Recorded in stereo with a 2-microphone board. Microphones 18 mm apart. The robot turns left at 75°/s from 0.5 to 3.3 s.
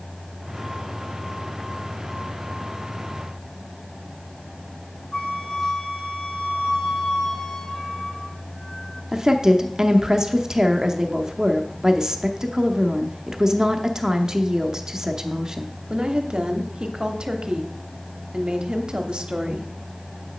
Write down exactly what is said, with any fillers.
Affected and impressed with terror as they both were by the spectacle of ruin, it was not a time to yield to such emotion. When I had done, he called Turkey and made him tell the story.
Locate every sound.
5.1 s a flute: 45° left (ahead or behind), 1.2 m
9.1 s a woman speaking: 25° right (ahead or behind), 0.9 m
15.9 s a woman speaking: 50° right (ahead or behind), 0.9 m